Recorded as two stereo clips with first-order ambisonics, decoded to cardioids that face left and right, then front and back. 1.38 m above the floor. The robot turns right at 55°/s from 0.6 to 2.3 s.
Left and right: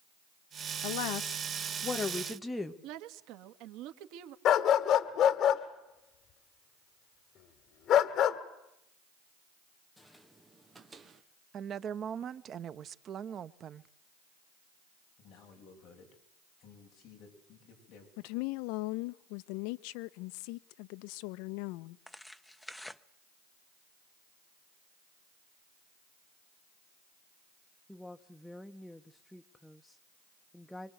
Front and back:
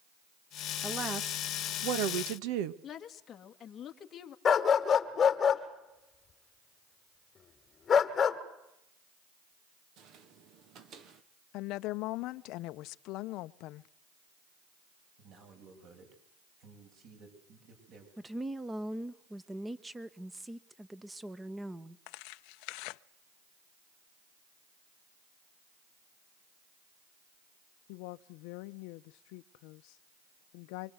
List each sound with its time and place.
0.8 s a woman speaking: 95° left, 1.8 m; by 2.7 s 175° left, 1.8 m
2.8 s a woman speaking: 65° right, 2 m
4.5 s a dog barking: 60° left, 1.5 m
10.0 s footsteps: 175° left, 1.9 m; by 11.2 s 145° right, 1.8 m
11.5 s a woman speaking: 30° right, 0.9 m
15.2 s a man speaking: 140° left, 8.5 m
18.2 s a woman speaking: 100° left, 1.0 m
22.1 s tearing paper: straight ahead, 0.6 m
27.9 s a woman speaking: 5° left, 0.7 m